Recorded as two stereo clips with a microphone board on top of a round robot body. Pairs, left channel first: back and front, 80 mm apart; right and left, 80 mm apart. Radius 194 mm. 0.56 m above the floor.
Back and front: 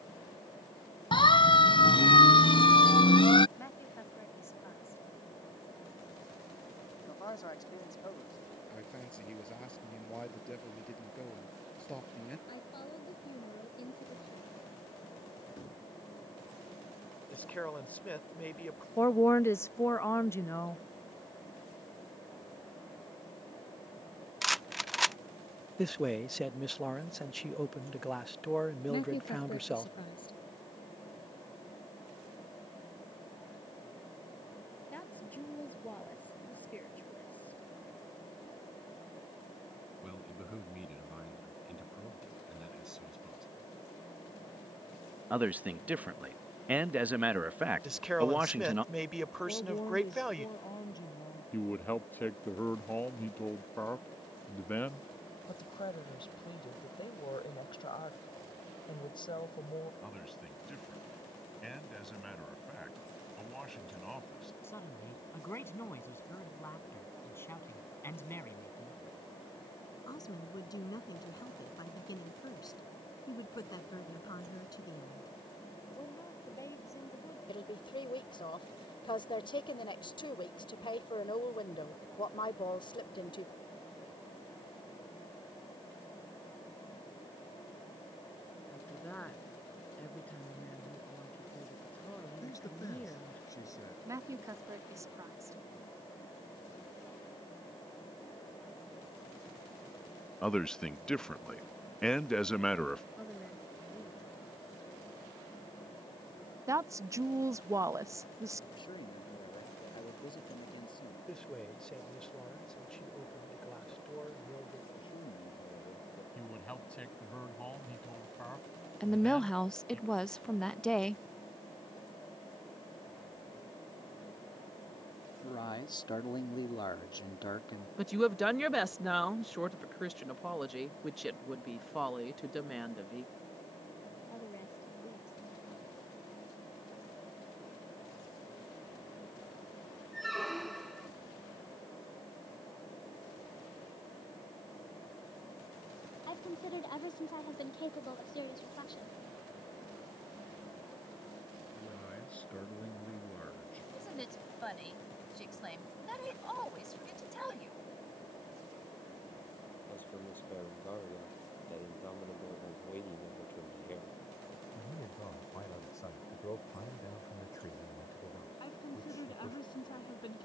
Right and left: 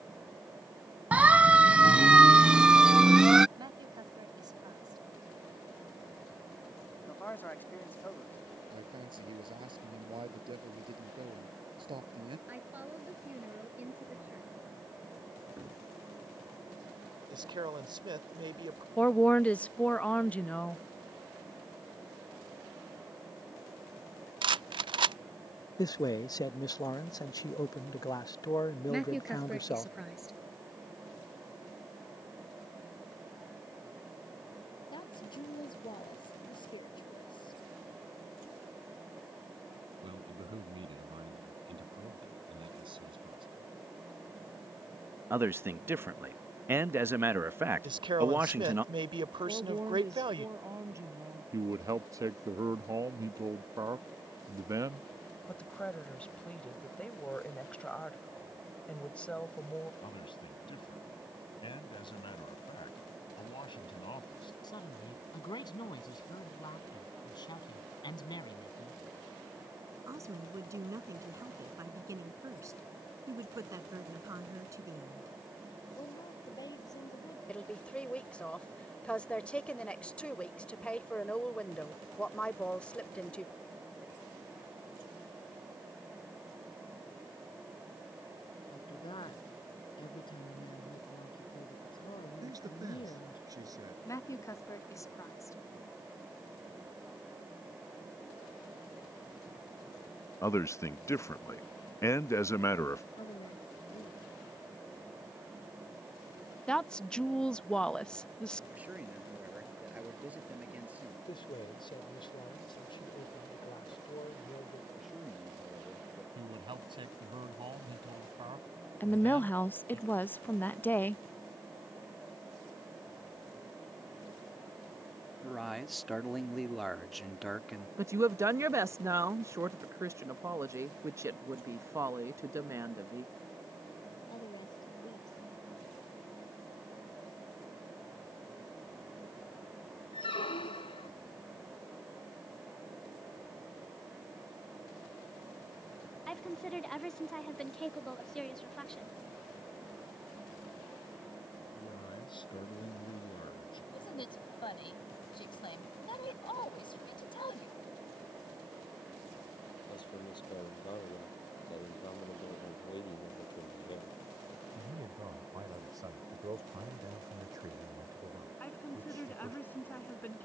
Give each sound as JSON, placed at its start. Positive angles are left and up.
{"t": 1.1, "sound": "a siren", "azimuth_deg": 165}
{"t": 3.6, "sound": "a woman speaking", "azimuth_deg": 120}
{"t": 7.1, "sound": "a man speaking", "azimuth_deg": -150}
{"t": 8.7, "sound": "a man speaking", "azimuth_deg": 105}
{"t": 12.5, "sound": "a woman speaking", "azimuth_deg": 160}
{"t": 15.6, "sound": "a cupboard door", "azimuth_deg": 150}
{"t": 17.3, "sound": "a man speaking", "azimuth_deg": 110}
{"t": 19.0, "sound": "a woman speaking", "azimuth_deg": -150}
{"t": 24.4, "sound": "a rattle", "azimuth_deg": 90}
{"t": 25.8, "sound": "a man speaking", "azimuth_deg": -95}
{"t": 28.9, "sound": "a woman speaking", "azimuth_deg": 175}
{"t": 34.9, "sound": "a woman speaking", "azimuth_deg": -110}
{"t": 40.0, "sound": "a man speaking", "azimuth_deg": 85}
{"t": 45.3, "sound": "a man speaking", "azimuth_deg": 60}
{"t": 47.8, "sound": "a man speaking", "azimuth_deg": 85}
{"t": 49.5, "sound": "a woman speaking", "azimuth_deg": 145}
{"t": 51.5, "sound": "a man speaking", "azimuth_deg": 120}
{"t": 55.5, "sound": "a woman speaking", "azimuth_deg": -165}
{"t": 60.0, "sound": "a man speaking", "azimuth_deg": -90}
{"t": 64.6, "sound": "a man speaking", "azimuth_deg": -120}
{"t": 70.1, "sound": "a woman speaking", "azimuth_deg": 140}
{"t": 76.0, "sound": "a woman speaking", "azimuth_deg": -125}
{"t": 77.5, "sound": "a woman speaking", "azimuth_deg": -165}
{"t": 88.7, "sound": "a woman speaking", "azimuth_deg": -105}
{"t": 92.4, "sound": "a man speaking", "azimuth_deg": 135}
{"t": 94.0, "sound": "a woman speaking", "azimuth_deg": -45}
{"t": 100.4, "sound": "a man speaking", "azimuth_deg": -100}
{"t": 103.1, "sound": "a woman speaking", "azimuth_deg": -95}
{"t": 106.7, "sound": "a woman speaking", "azimuth_deg": -15}
{"t": 108.7, "sound": "a man speaking", "azimuth_deg": 165}
{"t": 111.3, "sound": "a man speaking", "azimuth_deg": -100}
{"t": 114.9, "sound": "a man speaking", "azimuth_deg": 175}
{"t": 116.3, "sound": "a man speaking", "azimuth_deg": 105}
{"t": 119.0, "sound": "a woman speaking", "azimuth_deg": -110}
{"t": 125.4, "sound": "a man speaking", "azimuth_deg": 180}
{"t": 128.0, "sound": "a woman speaking", "azimuth_deg": 90}
{"t": 134.3, "sound": "a woman speaking", "azimuth_deg": -120}
{"t": 140.1, "sound": "a squeak", "azimuth_deg": -90}
{"t": 146.3, "sound": "a woman speaking", "azimuth_deg": -170}
{"t": 151.8, "sound": "a man speaking", "azimuth_deg": -105}
{"t": 153.9, "sound": "a woman speaking", "azimuth_deg": -95}
{"t": 159.9, "sound": "a man speaking", "azimuth_deg": -110}
{"t": 164.8, "sound": "a man speaking", "azimuth_deg": 130}
{"t": 168.6, "sound": "a woman speaking", "azimuth_deg": -155}